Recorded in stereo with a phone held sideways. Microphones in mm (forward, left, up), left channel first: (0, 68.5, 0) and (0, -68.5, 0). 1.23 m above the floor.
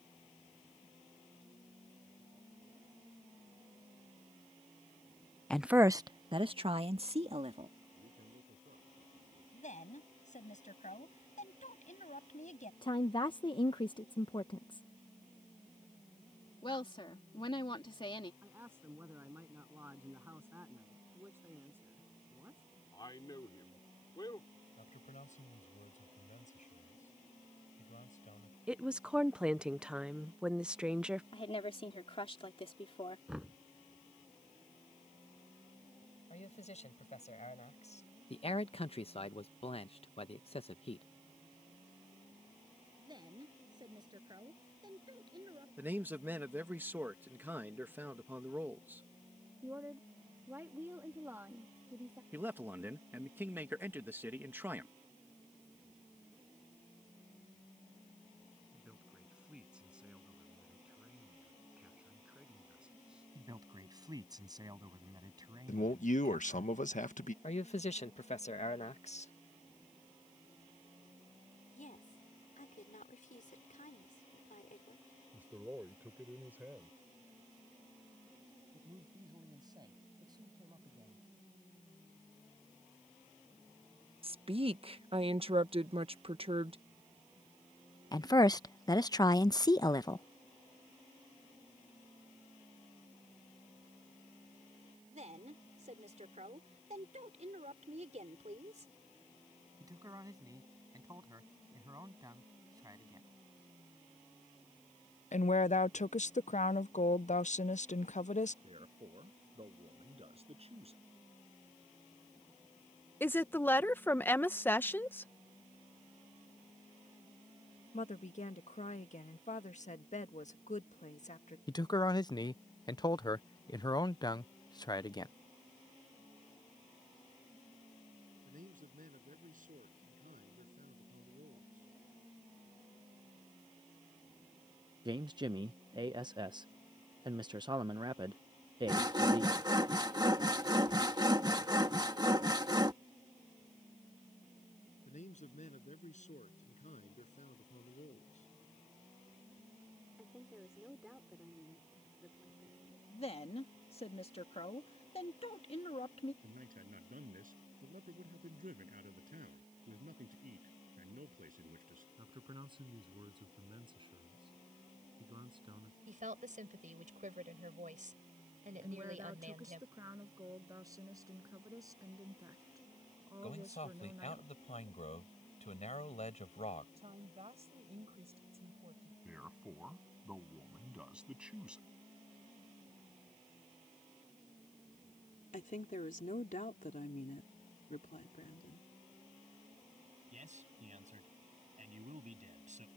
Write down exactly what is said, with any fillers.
And first, let us try and see a little. Then, said Mister Crow, then don't interrupt me again. Time vastly increased its importance. Well, sir, when I want to say anything. I asked them whether I might not lodge in the house at night, to which they answered, what? I know him. Well, after pronouncing these words with immense assurance, he glanced down. It was corn planting time when the stranger... I had never seen her crushed like this before. Are you a physician, Professor Aronnax? The arid countryside was blanched by the excessive heat. Then, said Mister Crow, then don't interrupt. The names of men of every sort and kind are found upon the rolls. He ordered, right wheel into line. Did he, he left London, and the Kingmaker entered the city in triumph. He built great fleets and sailed over the Mediterranean, capturing trading vessels. He built great fleets and sailed over the Mediterranean. And won't you or some of us have to be... Are you a physician, Professor Aronnax? Yes, I could not refuse such kindness, replied Edward. Mister Lorry took it in his hand. It moved easily and sank, but soon came up again. Speak, I interrupted, much perturbed. And first, let us try and see a little. Then, said Mister Crow, then don't interrupt me again, please. He took her on his knee and told her, in her own tongue, to try it again. And where thou tookest the crown of gold thou sinnest and covetest, therefore the woman does the choosing. Is it the letter from Emma Sessions? Mother began to cry again, and Father said bed was a good place after... He took her on his knee and told her, in her own tongue, to try it again. The names of men of every sort and kind are found upon the rolls. James Jimmy, A S S, and Mister Solomon Rapid, A D. The names of men of every sort and kind are found upon the rolls. I think there is no doubt that I knew it, replied Edward. Then, said Mister Crow, then don't interrupt me. If the knights had not done this, the leper would have been driven out of the town, with nothing to eat, and no place in which to... After pronouncing these words with immense assurance, he glanced down at... He felt the sympathy which quivered in her voice, and it and nearly unmanned him. And where thou tookest the crown of gold, thou sinnest in covetous and in theft. All Going softly no out of the pine grove to a narrow ledge of rock, time vastly increased its importance. Therefore, the woman does the choosing. I think there is no doubt that I mean it, replied Brandon. Yes, he answered, and you will be dead soon.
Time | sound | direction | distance
5.5 | a woman speaking | 10° left (ahead or behind) | ?
8.0 | a man speaking | 80° right | ?
9.5 | a woman speaking | 65° left (ahead or behind) | ?
12.8 | a woman speaking | 35° left (ahead or behind) | ?
16.6 | a woman speaking | 35° left (ahead or behind) | ?
18.4 | a man speaking | 15° right (ahead or behind) | ?
22.9 | a man speaking | 30° left (ahead or behind) | ?
24.8 | a man speaking | 65° left (ahead or behind) | ?
28.7 | a woman speaking | 5° right (ahead or behind) | ?
31.3 | a woman speaking | 45° left (ahead or behind) | ?
33.3 | knocking | 5° right (ahead or behind) | ?
36.3 | a man speaking | 55° left (ahead or behind) | ?
38.3 | a man speaking | 45° left (ahead or behind) | ?
43.0 | a woman speaking | 30° right (ahead or behind) | ?
45.8 | a man speaking | 15° right (ahead or behind) | ?
49.6 | a woman speaking | 15° right (ahead or behind) | ?
52.3 | a man speaking | 15° right (ahead or behind) | ?
58.7 | a man speaking | 5° right (ahead or behind) | ?
63.4 | a man speaking | 30° right (ahead or behind) | ?
65.7 | a man speaking | 65° left (ahead or behind) | ?
67.4 | a man speaking | 55° left (ahead or behind) | ?
71.7 | a woman speaking | 70° left (ahead or behind) | ?
75.3 | a man speaking | 15° right (ahead or behind) | ?
78.7 | a man speaking | 30° right (ahead or behind) | ?
84.2 | a woman speaking | 45° right (ahead or behind) | ?
88.1 | a woman speaking | 30° left (ahead or behind) | ?
95.1 | a woman speaking | 60° right (ahead or behind) | ?
99.8 | a man speaking | 25° right (ahead or behind) | ?
105.3 | a woman speaking | 60° left (ahead or behind) | ?
108.6 | a man speaking | 45° right (ahead or behind) | ?
113.2 | a woman speaking | 15° left (ahead or behind) | ?
117.9 | a woman speaking | 60° left (ahead or behind) | ?
121.7 | a man speaking | 30° left (ahead or behind) | ?
128.4 | a man speaking | 75° right (ahead or behind) | ?
135.1 | a man speaking | 35° right (ahead or behind) | ?
138.9 | sawing | 30° right (ahead or behind) | ?
145.1 | a man speaking | 60° left (ahead or behind) | ?
150.2 | a woman speaking | 5° right (ahead or behind) | ?
153.1 | a woman speaking | 45° left (ahead or behind) | ?
156.4 | a man speaking | 80° right | ?
162.2 | a man speaking | 35° right (ahead or behind) | ?
166.1 | a woman speaking | 70° right (ahead or behind) | ?
168.8 | a woman speaking | 25° right (ahead or behind) | ?
173.4 | a man speaking | 55° left (ahead or behind) | ?
177.0 | a woman speaking | 50° right (ahead or behind) | ?
179.2 | a man speaking | 5° right (ahead or behind) | ?
185.5 | a woman speaking | 70° left (ahead or behind) | ?
190.3 | a man speaking | 65° right (ahead or behind) | ?